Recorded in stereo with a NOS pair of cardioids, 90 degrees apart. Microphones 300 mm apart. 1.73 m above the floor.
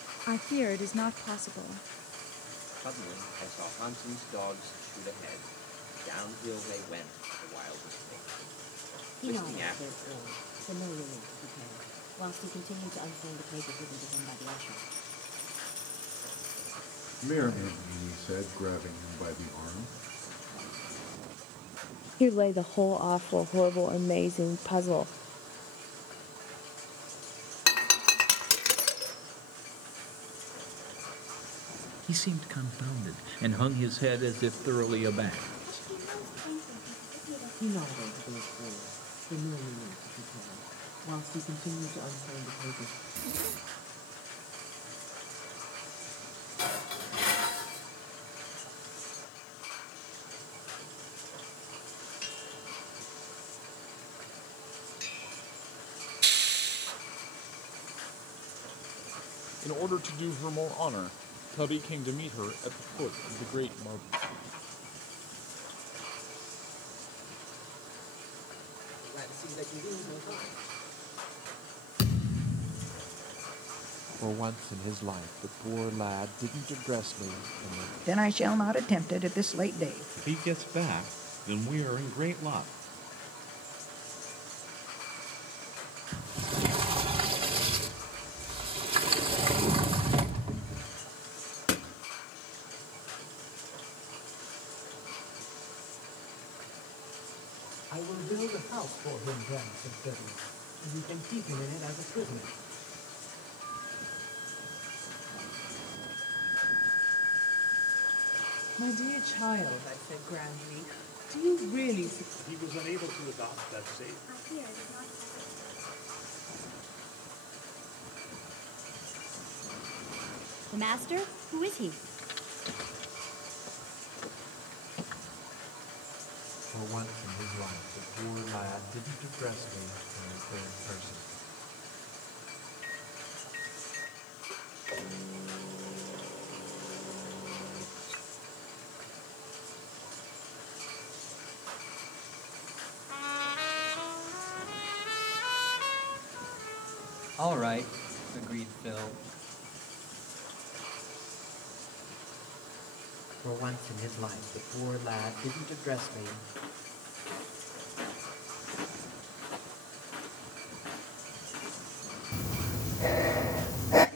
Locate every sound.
0.3 s a woman speaking: 35° left, 0.6 m
2.8 s a man speaking: 35° left, 3.5 m
9.2 s a woman speaking: 25° left, 2.5 m
14.1 s a dropped coin: 25° left, 6 m
17.2 s a man speaking: 45° left, 3 m
22.2 s a woman speaking: 20° left, 0.7 m
27.7 s breaking glass: 65° left, 3.5 m
32.1 s a man speaking: 40° right, 1.5 m
35.7 s a woman speaking: 45° left, 2 m
37.6 s a woman speaking: 20° left, 2.5 m
43.0 s a zipper: 60° right, 0.9 m
46.6 s dishes clattering: 45° left, 3 m
52.2 s a bell: 30° left, 4 m
56.2 s a hiss: 35° right, 1.1 m
59.6 s a man speaking: 20° left, 0.9 m
64.1 s dishes clattering: 70° left, 8 m
69.0 s a man speaking: 35° left, 7 m
72.0 s a thud: 60° left, 5.5 m
74.2 s a man speaking: 15° right, 0.8 m
78.1 s a man speaking: 5° right, 1.7 m
80.2 s a man speaking: 25° right, 1.5 m
86.1 s a sliding door: 20° right, 2 m
91.7 s a door slam: 50° left, 2.5 m
97.9 s a man speaking: 55° left, 6 m
103.6 s a flute: 30° right, 1.7 m
108.8 s a woman speaking: 30° left, 3.5 m
112.4 s a man speaking: 40° left, 4 m
114.3 s a woman speaking: 45° left, 4.5 m
120.7 s a woman speaking: 25° right, 1.6 m
122.2 s a crack: 45° left, 7 m
126.7 s a man speaking: 65° left, 7.5 m
132.8 s a microwave: 25° left, 3.5 m
138.0 s a clink: 15° left, 4 m
143.1 s a trumpet: 70° left, 3 m
147.4 s a man speaking: straight ahead, 3 m
153.4 s a man speaking: 50° left, 5 m
156.6 s footsteps: 55° left, 6 m
162.3 s breathing: 10° left, 1.4 m